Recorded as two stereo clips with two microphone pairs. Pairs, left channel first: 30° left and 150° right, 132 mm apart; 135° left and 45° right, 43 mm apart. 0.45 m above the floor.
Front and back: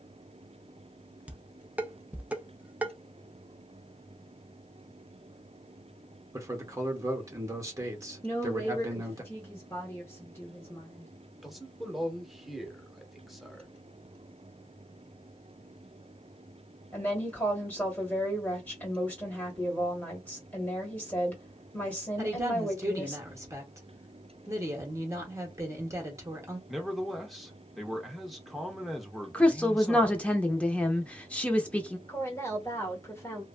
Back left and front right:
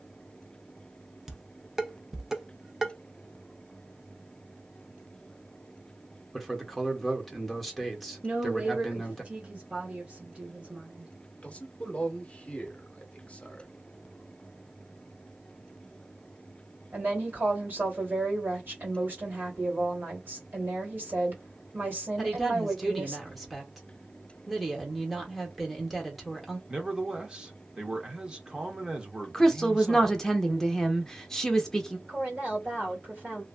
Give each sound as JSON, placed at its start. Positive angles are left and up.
{"t": 1.3, "sound": "dishes clattering", "azimuth_deg": -105, "distance_m": 0.5}
{"t": 6.3, "sound": "a man speaking", "azimuth_deg": -140, "distance_m": 0.9}
{"t": 8.2, "sound": "a woman speaking", "azimuth_deg": -25, "distance_m": 1.0}
{"t": 11.4, "sound": "a man speaking", "azimuth_deg": 120, "distance_m": 0.8}
{"t": 16.9, "sound": "a woman speaking", "azimuth_deg": -45, "distance_m": 1.8}
{"t": 22.2, "sound": "a woman speaking", "azimuth_deg": -135, "distance_m": 1.0}
{"t": 26.7, "sound": "a man speaking", "azimuth_deg": -65, "distance_m": 0.7}
{"t": 29.3, "sound": "a woman speaking", "azimuth_deg": 90, "distance_m": 0.7}
{"t": 32.1, "sound": "a woman speaking", "azimuth_deg": -30, "distance_m": 1.4}